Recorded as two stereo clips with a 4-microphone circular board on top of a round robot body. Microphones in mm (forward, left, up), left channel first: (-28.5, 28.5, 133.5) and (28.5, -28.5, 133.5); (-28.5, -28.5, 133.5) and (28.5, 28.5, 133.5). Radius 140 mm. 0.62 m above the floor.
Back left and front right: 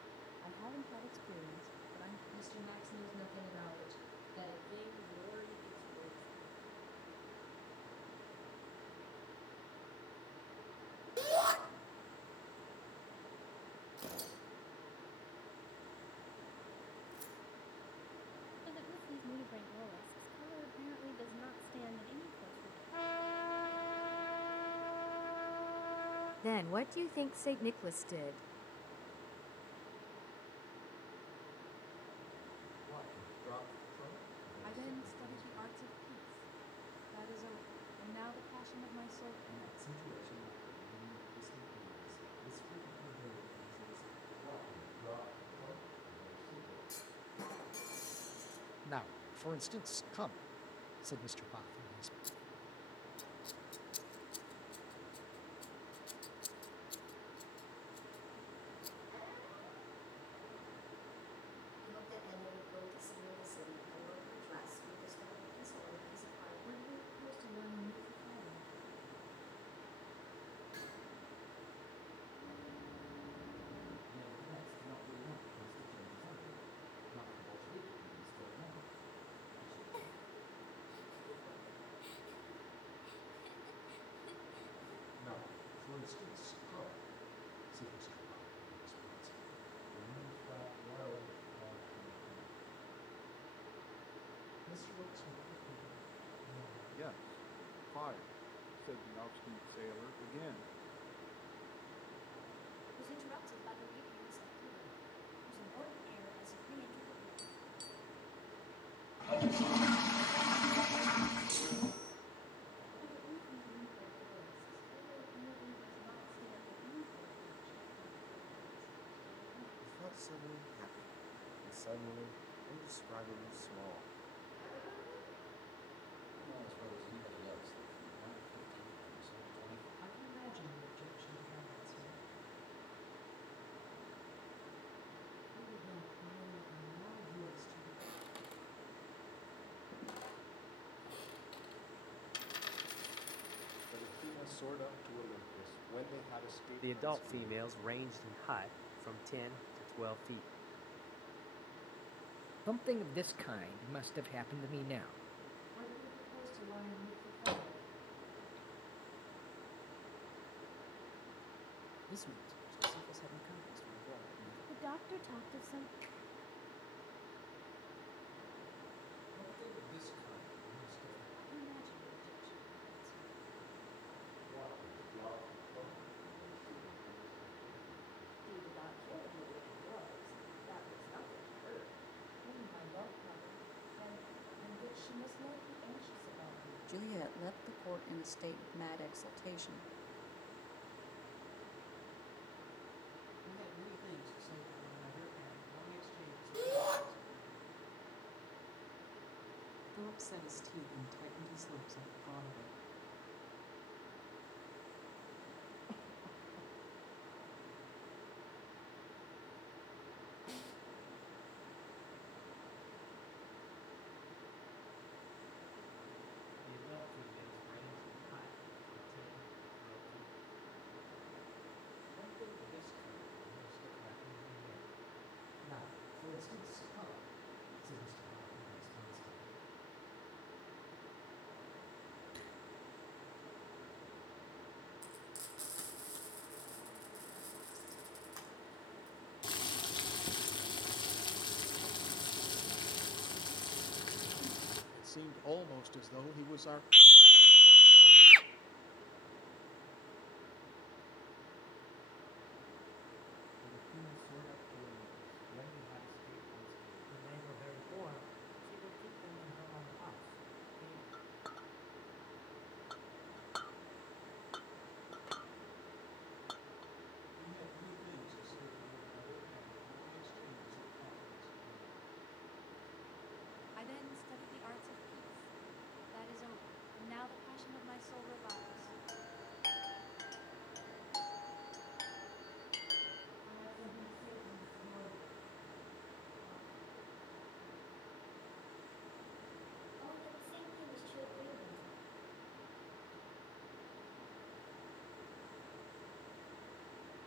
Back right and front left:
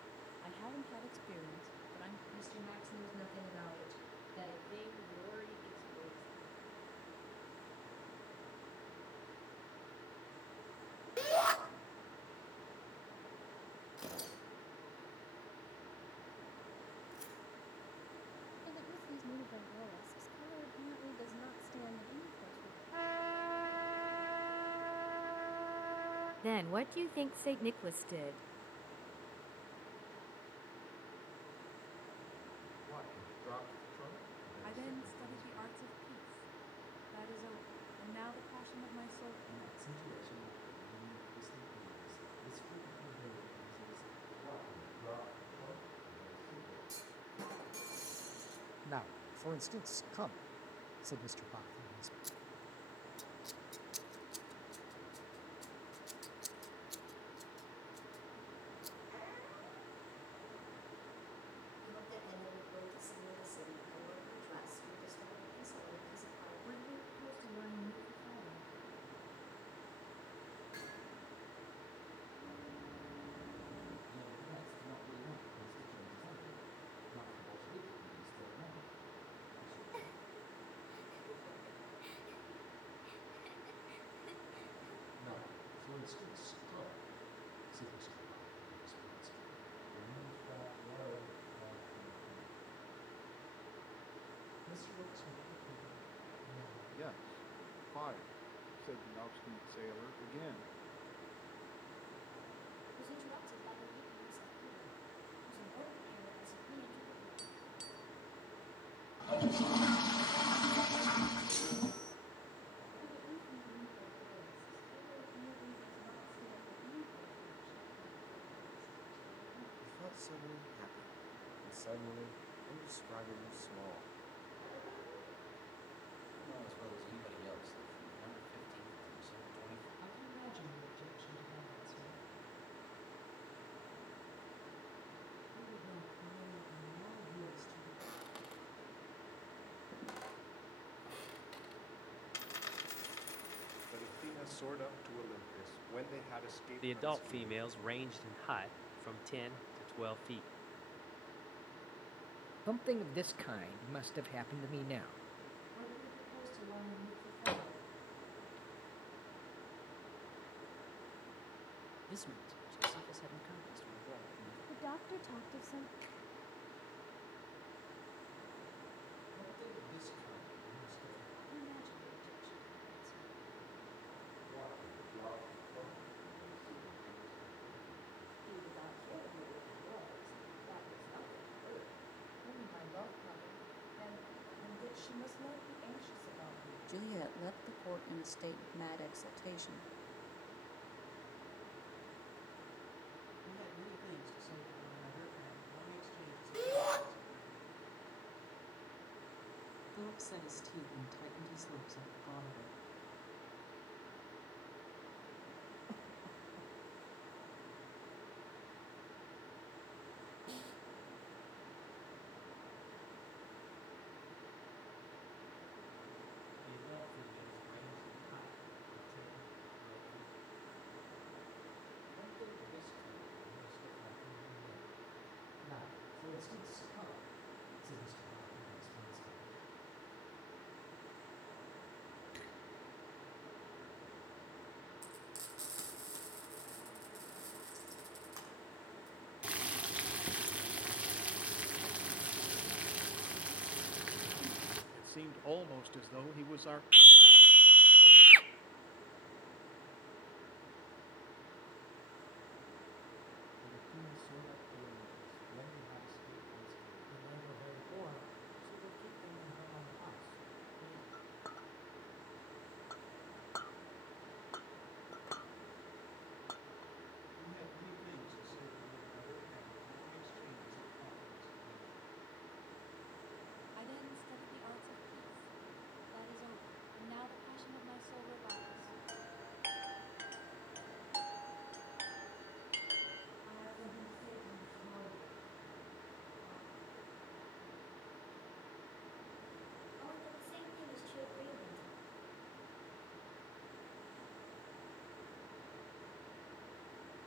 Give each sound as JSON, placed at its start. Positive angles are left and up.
{"t": 0.4, "sound": "a woman speaking", "azimuth_deg": -45, "distance_m": 0.7}
{"t": 2.3, "sound": "a woman speaking", "azimuth_deg": -20, "distance_m": 9.5}
{"t": 4.6, "sound": "a woman speaking", "azimuth_deg": -35, "distance_m": 3.0}
{"t": 11.2, "sound": "a shout", "azimuth_deg": -60, "distance_m": 3.0}
{"t": 14.0, "sound": "tearing paper", "azimuth_deg": -40, "distance_m": 6.0}
{"t": 18.6, "sound": "a woman speaking", "azimuth_deg": -160, "distance_m": 0.9}
{"t": 22.9, "sound": "a trumpet", "azimuth_deg": 100, "distance_m": 1.2}
{"t": 26.4, "sound": "a woman speaking", "azimuth_deg": 100, "distance_m": 0.7}
{"t": 32.9, "sound": "a man speaking", "azimuth_deg": 145, "distance_m": 4.0}
{"t": 34.6, "sound": "a woman speaking", "azimuth_deg": -10, "distance_m": 1.6}
{"t": 39.5, "sound": "a man speaking", "azimuth_deg": 15, "distance_m": 6.5}
{"t": 44.4, "sound": "a man speaking", "azimuth_deg": -45, "distance_m": 8.0}
{"t": 46.9, "sound": "a clunk", "azimuth_deg": 90, "distance_m": 3.0}
{"t": 48.9, "sound": "a man speaking", "azimuth_deg": 50, "distance_m": 0.6}
{"t": 52.2, "sound": "scissors", "azimuth_deg": 130, "distance_m": 0.8}
{"t": 59.1, "sound": "a squeak", "azimuth_deg": -10, "distance_m": 1.3}
{"t": 61.8, "sound": "a woman speaking", "azimuth_deg": 0, "distance_m": 7.5}
{"t": 66.7, "sound": "a woman speaking", "azimuth_deg": -65, "distance_m": 5.0}
{"t": 70.7, "sound": "hammering", "azimuth_deg": -15, "distance_m": 9.5}
{"t": 72.4, "sound": "running footsteps", "azimuth_deg": 120, "distance_m": 2.5}
{"t": 74.1, "sound": "a man speaking", "azimuth_deg": -5, "distance_m": 4.0}
{"t": 79.9, "sound": "a giggle", "azimuth_deg": 125, "distance_m": 1.5}
{"t": 85.2, "sound": "a man speaking", "azimuth_deg": 60, "distance_m": 6.5}
{"t": 89.9, "sound": "a man speaking", "azimuth_deg": 25, "distance_m": 6.0}
{"t": 94.7, "sound": "a man speaking", "azimuth_deg": 85, "distance_m": 3.5}
{"t": 97.0, "sound": "a man speaking", "azimuth_deg": 175, "distance_m": 1.2}
{"t": 102.8, "sound": "a woman speaking", "azimuth_deg": 50, "distance_m": 5.5}
{"t": 107.4, "sound": "tapping", "azimuth_deg": -35, "distance_m": 2.0}
{"t": 109.2, "sound": "a toilet flushing", "azimuth_deg": -175, "distance_m": 0.8}
{"t": 111.5, "sound": "a chime", "azimuth_deg": -55, "distance_m": 2.5}
{"t": 113.0, "sound": "a woman speaking", "azimuth_deg": 5, "distance_m": 5.0}
{"t": 119.8, "sound": "a man speaking", "azimuth_deg": 0, "distance_m": 1.4}
{"t": 124.6, "sound": "a squeak", "azimuth_deg": 50, "distance_m": 5.5}
{"t": 126.3, "sound": "a man speaking", "azimuth_deg": -50, "distance_m": 4.0}
{"t": 130.0, "sound": "a woman speaking", "azimuth_deg": 15, "distance_m": 6.5}
{"t": 135.6, "sound": "a woman speaking", "azimuth_deg": -5, "distance_m": 7.5}
{"t": 138.0, "sound": "footsteps", "azimuth_deg": -40, "distance_m": 1.3}
{"t": 142.3, "sound": "a dropped coin", "azimuth_deg": 170, "distance_m": 0.7}
{"t": 143.9, "sound": "a man speaking", "azimuth_deg": 135, "distance_m": 1.9}
{"t": 146.8, "sound": "a man speaking", "azimuth_deg": -30, "distance_m": 0.6}
{"t": 152.7, "sound": "a man speaking", "azimuth_deg": 0, "distance_m": 0.6}
{"t": 155.8, "sound": "a woman speaking", "azimuth_deg": 0, "distance_m": 6.0}
{"t": 157.4, "sound": "a door slam", "azimuth_deg": -65, "distance_m": 1.6}
{"t": 162.1, "sound": "a man speaking", "azimuth_deg": 125, "distance_m": 1.4}
{"t": 164.7, "sound": "a woman speaking", "azimuth_deg": -100, "distance_m": 0.6}
{"t": 166.0, "sound": "a finger snap", "azimuth_deg": 0, "distance_m": 6.5}
{"t": 169.4, "sound": "a man speaking", "azimuth_deg": -10, "distance_m": 7.0}
{"t": 171.4, "sound": "a woman speaking", "azimuth_deg": 0, "distance_m": 7.5}
{"t": 174.5, "sound": "a man speaking", "azimuth_deg": -15, "distance_m": 9.5}
{"t": 178.4, "sound": "a woman speaking", "azimuth_deg": 65, "distance_m": 3.0}
{"t": 182.4, "sound": "a woman speaking", "azimuth_deg": -40, "distance_m": 4.5}
{"t": 186.9, "sound": "a woman speaking", "azimuth_deg": 180, "distance_m": 1.0}
{"t": 193.4, "sound": "a man speaking", "azimuth_deg": -10, "distance_m": 6.5}
{"t": 196.5, "sound": "a shout", "azimuth_deg": -35, "distance_m": 5.0}
{"t": 199.9, "sound": "a woman speaking", "azimuth_deg": -90, "distance_m": 2.0}
{"t": 205.9, "sound": "a cough", "azimuth_deg": 30, "distance_m": 1.3}
{"t": 210.5, "sound": "a snare drum", "azimuth_deg": 40, "distance_m": 2.5}
{"t": 216.7, "sound": "a man speaking", "azimuth_deg": 5, "distance_m": 6.5}
{"t": 222.2, "sound": "a man speaking", "azimuth_deg": 20, "distance_m": 4.0}
{"t": 225.6, "sound": "a man speaking", "azimuth_deg": -10, "distance_m": 7.0}
{"t": 232.3, "sound": "a camera shutter", "azimuth_deg": -35, "distance_m": 9.5}
{"t": 235.0, "sound": "frying", "azimuth_deg": -5, "distance_m": 6.0}
{"t": 239.4, "sound": "boiling", "azimuth_deg": 120, "distance_m": 1.5}
{"t": 244.9, "sound": "a man speaking", "azimuth_deg": 110, "distance_m": 0.9}
{"t": 246.9, "sound": "a scream", "azimuth_deg": 15, "distance_m": 0.6}
{"t": 253.6, "sound": "a man speaking", "azimuth_deg": 65, "distance_m": 5.0}
{"t": 257.1, "sound": "a man speaking", "azimuth_deg": 25, "distance_m": 2.5}
{"t": 261.1, "sound": "a clink", "azimuth_deg": -140, "distance_m": 0.7}
{"t": 267.4, "sound": "a man speaking", "azimuth_deg": -25, "distance_m": 9.5}
{"t": 273.8, "sound": "a woman speaking", "azimuth_deg": 50, "distance_m": 1.7}
{"t": 278.5, "sound": "a chime", "azimuth_deg": 100, "distance_m": 2.0}
{"t": 283.5, "sound": "a woman speaking", "azimuth_deg": -30, "distance_m": 7.5}
{"t": 290.0, "sound": "a woman speaking", "azimuth_deg": -45, "distance_m": 9.5}